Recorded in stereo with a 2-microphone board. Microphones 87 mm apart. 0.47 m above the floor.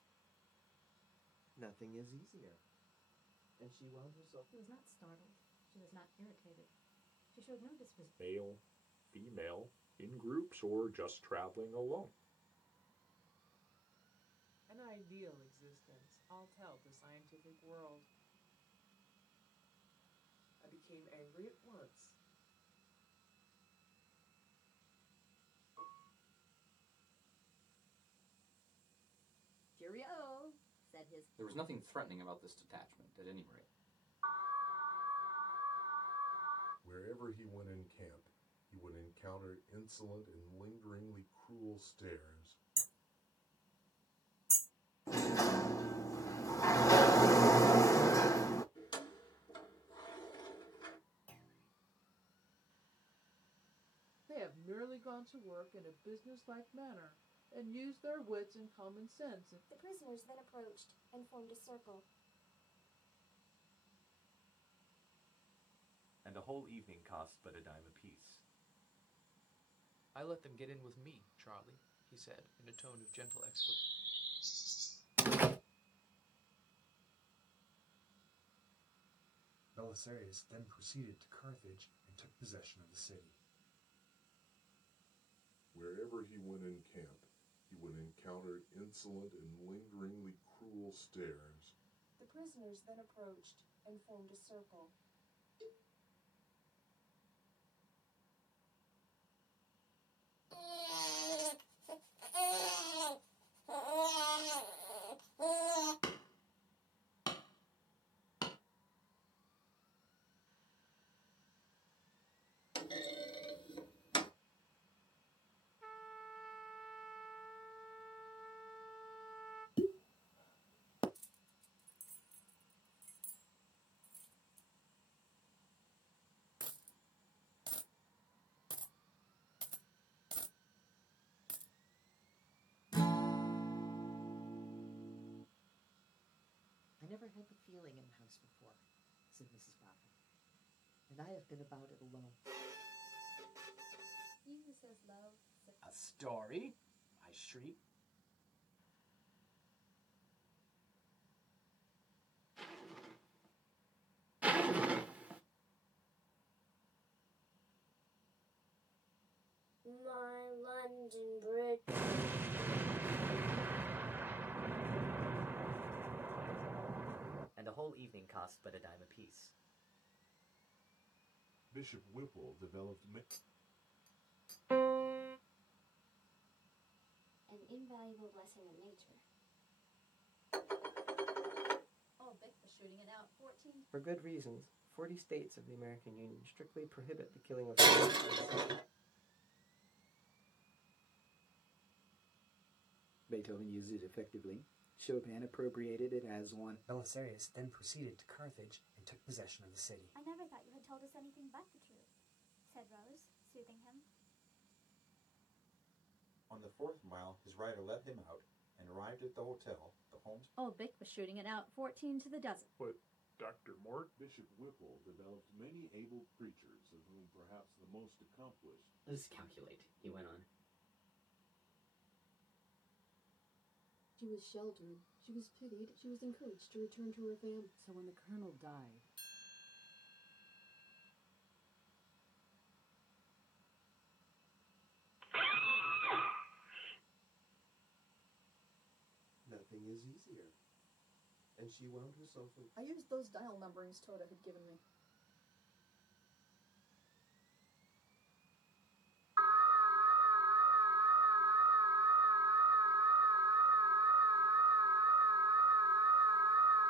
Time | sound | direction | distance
1.6 | a man speaking | 30° left (ahead or behind) | 0.8 m
4.5 | a woman speaking | 30° left (ahead or behind) | 1.5 m
8.2 | a man speaking | 25° right (ahead or behind) | 1.0 m
14.7 | a woman speaking | 45° right (ahead or behind) | 1.6 m
20.6 | a woman speaking | 50° left (ahead or behind) | 1.9 m
25.8 | a piano | 65° right (ahead or behind) | 3.5 m
29.8 | a woman speaking | 30° left (ahead or behind) | 0.8 m
31.4 | a man speaking | 55° right (ahead or behind) | 1.6 m
34.2 | an alarm | 55° right (ahead or behind) | 3 m
36.8 | a man speaking | 60° left (ahead or behind) | 3 m
42.8 | hammering | 50° right (ahead or behind) | 2 m
45.1 | a sliding door | 40° left (ahead or behind) | 0.6 m
48.8 | keys jangling | 65° left (ahead or behind) | 2.5 m
51.3 | a clunk | 15° left (ahead or behind) | 1.5 m
54.3 | a woman speaking | 45° right (ahead or behind) | 1.1 m
59.7 | a woman speaking | 60° left (ahead or behind) | 2 m
66.2 | a man speaking | 20° right (ahead or behind) | 1.2 m
70.2 | a woman speaking | 5° right (ahead or behind) | 0.9 m
72.7 | a bird | 45° left (ahead or behind) | 1.5 m
75.2 | a door slam | 25° right (ahead or behind) | 0.7 m
79.8 | a man speaking | 65° right (ahead or behind) | 2.5 m
85.7 | a man speaking | 60° left (ahead or behind) | 2 m
92.2 | a woman speaking | 65° right (ahead or behind) | 4 m
95.6 | a cowbell | 80° right | 2.5 m
100.5 | a baby crying | 50° left (ahead or behind) | 1.3 m
106.0 | hammering | 50° left (ahead or behind) | 0.9 m
112.8 | a clunk | 70° left (ahead or behind) | 1.0 m
115.8 | a trumpet | centre (ahead or behind) | 0.6 m
119.8 | a pop | 85° left | 0.6 m
121.2 | keys jangling | centre (ahead or behind) | 0.8 m
126.6 | a dropped coin | 60° right (ahead or behind) | 0.8 m
132.9 | a guitar | 55° left (ahead or behind) | 0.9 m
137.0 | a man speaking | 10° left (ahead or behind) | 1.0 m
142.4 | a violin | 40° right (ahead or behind) | 0.7 m
144.4 | a woman speaking | 70° right (ahead or behind) | 3.5 m
145.8 | a man speaking | 5° right (ahead or behind) | 1.0 m
152.6 | a zipper | centre (ahead or behind) | 1.0 m
154.4 | a zipper | 15° right (ahead or behind) | 1.0 m
159.8 | singing | 60° right (ahead or behind) | 3 m
161.9 | an explosion | 25° right (ahead or behind) | 0.5 m
167.6 | a man speaking | 30° right (ahead or behind) | 1.2 m
171.7 | a man speaking | 50° right (ahead or behind) | 3 m
173.3 | a clink | 60° left (ahead or behind) | 1.4 m
174.7 | a piano | 25° right (ahead or behind) | 0.8 m
177.5 | a woman speaking | 75° right (ahead or behind) | 4 m
180.5 | dishes clattering | 25° left (ahead or behind) | 0.8 m
182.2 | a woman speaking | 55° right (ahead or behind) | 3 m
183.9 | a man speaking | 25° right (ahead or behind) | 1.2 m
187.8 | breaking glass | 70° right (ahead or behind) | 1.1 m
193.3 | a man speaking | 20° left (ahead or behind) | 0.9 m
196.9 | a man speaking | 50° right (ahead or behind) | 1.4 m
200.2 | a woman speaking | 30° right (ahead or behind) | 1.0 m
206.5 | a man speaking | 50° right (ahead or behind) | 3 m
210.6 | a woman speaking | 20° right (ahead or behind) | 0.9 m
212.8 | a man speaking | 25° left (ahead or behind) | 1.1 m
214.2 | a man speaking | 60° right (ahead or behind) | 2.5 m
219.1 | a man speaking | 30° right (ahead or behind) | 1.7 m
224.2 | a woman speaking | 60° left (ahead or behind) | 1.3 m
227.8 | a woman speaking | 25° right (ahead or behind) | 0.8 m
229.2 | a bell | 70° right (ahead or behind) | 4 m
235.2 | a scream | 5° right (ahead or behind) | 1.6 m
239.4 | a man speaking | 70° right (ahead or behind) | 3.5 m
242.8 | a woman speaking | 60° right (ahead or behind) | 2.5 m
249.4 | an alarm | 55° right (ahead or behind) | 2.5 m